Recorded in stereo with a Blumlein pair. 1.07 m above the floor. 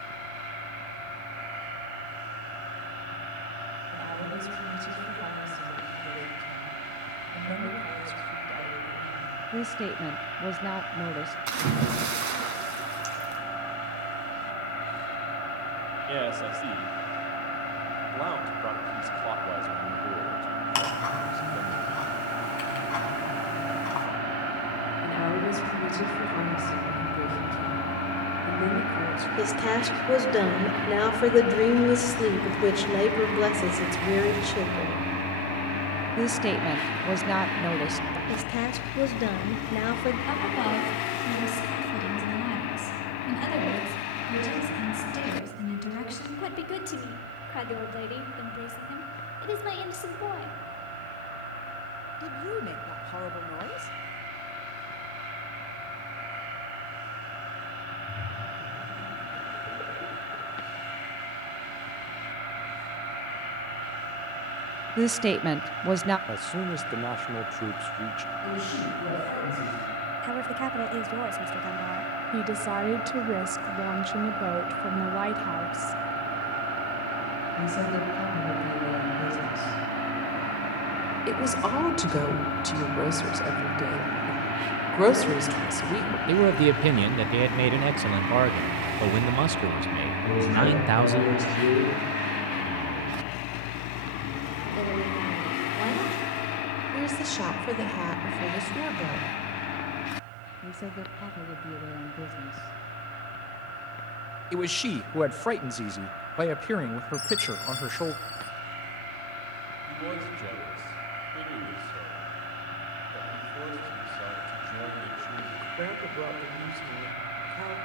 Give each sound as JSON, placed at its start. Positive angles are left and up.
{"t": 3.9, "sound": "a woman speaking", "azimuth_deg": -50, "distance_m": 5.5}
{"t": 9.5, "sound": "a woman speaking", "azimuth_deg": -5, "distance_m": 0.6}
{"t": 11.5, "sound": "a splash", "azimuth_deg": -45, "distance_m": 4.5}
{"t": 16.1, "sound": "a man speaking", "azimuth_deg": -40, "distance_m": 2.0}
{"t": 20.8, "sound": "ticking", "azimuth_deg": 50, "distance_m": 9.0}
{"t": 25.0, "sound": "a woman speaking", "azimuth_deg": 55, "distance_m": 2.5}
{"t": 29.4, "sound": "a woman speaking", "azimuth_deg": 20, "distance_m": 3.5}
{"t": 36.2, "sound": "a woman speaking", "azimuth_deg": -10, "distance_m": 1.0}
{"t": 38.3, "sound": "a woman speaking", "azimuth_deg": 50, "distance_m": 1.9}
{"t": 40.3, "sound": "a woman speaking", "azimuth_deg": 40, "distance_m": 8.5}
{"t": 46.4, "sound": "a woman speaking", "azimuth_deg": 50, "distance_m": 3.0}
{"t": 52.2, "sound": "a woman speaking", "azimuth_deg": 45, "distance_m": 1.2}
{"t": 58.1, "sound": "a splash", "azimuth_deg": 20, "distance_m": 5.0}
{"t": 65.0, "sound": "a woman speaking", "azimuth_deg": -15, "distance_m": 0.5}
{"t": 66.3, "sound": "a man speaking", "azimuth_deg": -15, "distance_m": 0.7}
{"t": 68.4, "sound": "a man speaking", "azimuth_deg": 70, "distance_m": 9.5}
{"t": 70.2, "sound": "a woman speaking", "azimuth_deg": -40, "distance_m": 1.3}
{"t": 72.3, "sound": "a woman speaking", "azimuth_deg": -30, "distance_m": 1.0}
{"t": 77.6, "sound": "a woman speaking", "azimuth_deg": 50, "distance_m": 7.0}
{"t": 81.3, "sound": "a woman speaking", "azimuth_deg": 5, "distance_m": 4.0}
{"t": 86.3, "sound": "a man speaking", "azimuth_deg": -50, "distance_m": 0.6}
{"t": 90.2, "sound": "a man speaking", "azimuth_deg": 60, "distance_m": 10.0}
{"t": 94.6, "sound": "a woman speaking", "azimuth_deg": 50, "distance_m": 4.5}
{"t": 96.9, "sound": "a woman speaking", "azimuth_deg": 5, "distance_m": 3.5}
{"t": 100.6, "sound": "a woman speaking", "azimuth_deg": 15, "distance_m": 1.6}
{"t": 104.5, "sound": "a man speaking", "azimuth_deg": 5, "distance_m": 0.8}
{"t": 107.1, "sound": "a chime", "azimuth_deg": 65, "distance_m": 1.0}
{"t": 109.9, "sound": "a man speaking", "azimuth_deg": -40, "distance_m": 5.0}
{"t": 115.8, "sound": "a woman speaking", "azimuth_deg": -50, "distance_m": 4.0}